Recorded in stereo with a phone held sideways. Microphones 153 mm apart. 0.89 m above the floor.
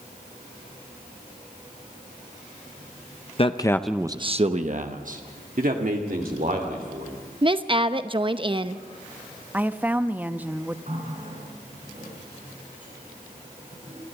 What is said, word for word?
That captain was a silly ass. He'd have made things lively for him. Miss Abbott joined in. I have found the engine. Would...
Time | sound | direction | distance
3.4 | a man speaking | 40° left (ahead or behind) | 0.7 m
7.4 | a woman speaking | 35° right (ahead or behind) | 0.8 m
9.5 | a woman speaking | 10° right (ahead or behind) | 0.8 m
10.9 | a running tap | 60° right (ahead or behind) | 7.5 m